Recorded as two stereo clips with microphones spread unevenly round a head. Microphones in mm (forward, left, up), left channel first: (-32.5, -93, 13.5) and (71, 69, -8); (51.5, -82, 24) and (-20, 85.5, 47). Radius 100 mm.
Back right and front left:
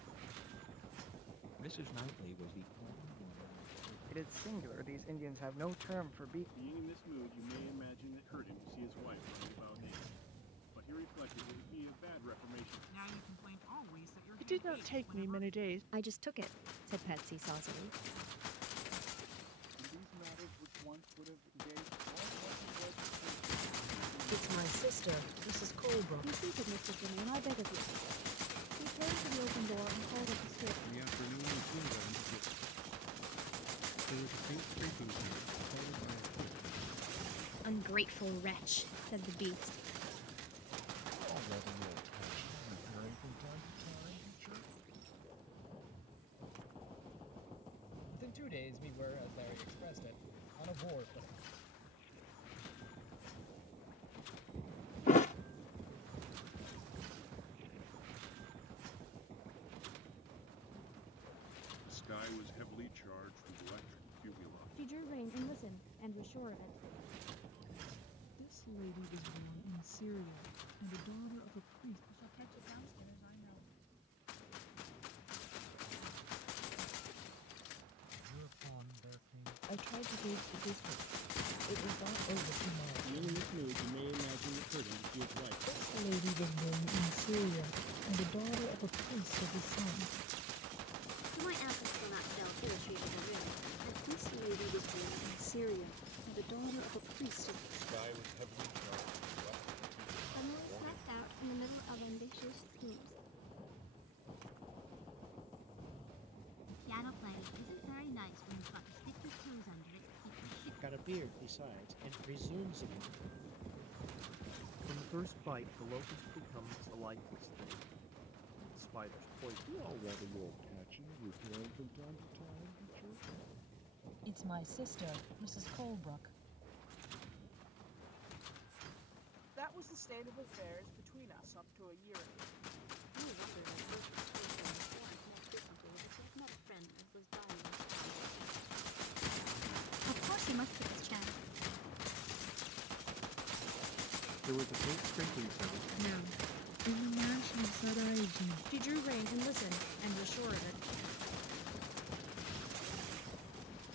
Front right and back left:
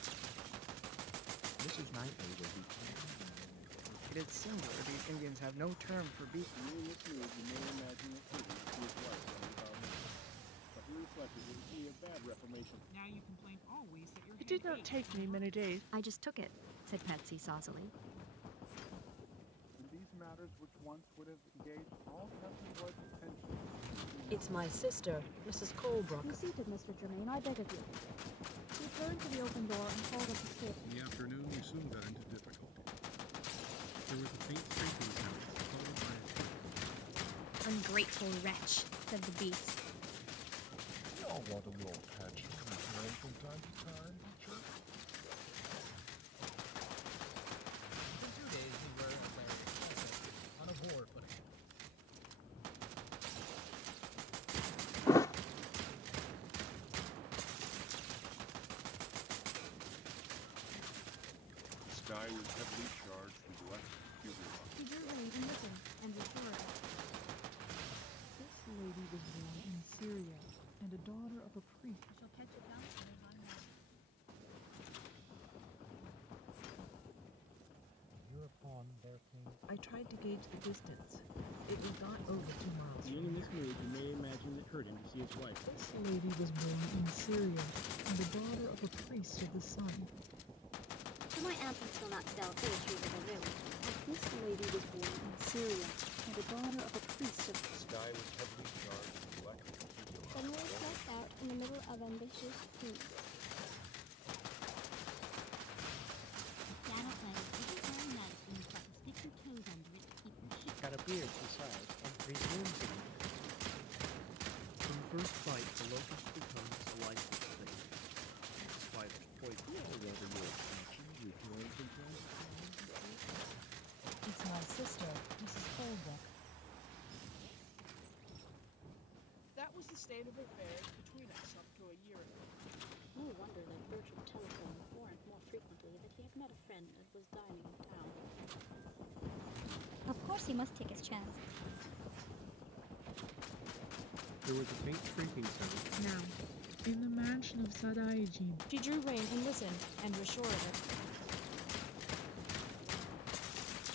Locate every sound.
1.6 s a man speaking: 135° left; by 4.0 s 70° right
4.1 s a man speaking: 135° left
6.5 s a man speaking: 130° right
12.9 s a woman speaking: 120° right
14.4 s a woman speaking: 90° left
15.9 s a woman speaking: 105° left
19.8 s a man speaking: 10° left
24.3 s a woman speaking: 30° left
26.2 s a woman speaking: 5° left
30.8 s a man speaking: 80° right
34.1 s a man speaking: 80° right
37.6 s a woman speaking: 75° right
41.1 s a man speaking: 15° left
48.1 s a man speaking: 75° right
55.1 s a thud: 145° right
61.9 s a man speaking: 155° right
64.8 s a woman speaking: 65° right
68.4 s a woman speaking: 145° right
72.1 s a woman speaking: 95° right
78.1 s a man speaking: 50° left
79.7 s a woman speaking: 70° right
83.0 s a man speaking: straight ahead
85.7 s a woman speaking: 65° right
91.4 s a woman speaking: 155° right
94.1 s a woman speaking: 165° right
97.7 s a man speaking: straight ahead
100.3 s a woman speaking: 125° right
106.7 s a woman speaking: 130° right
110.8 s a man speaking: 10° left
114.9 s a man speaking: 125° left
119.7 s a man speaking: 25° right
124.2 s a woman speaking: 10° right
129.6 s a woman speaking: 20° right
133.2 s a woman speaking: 120° right
140.1 s a woman speaking: 55° left
144.5 s a man speaking: 140° left
146.0 s a woman speaking: 90° right
148.7 s a woman speaking: 100° right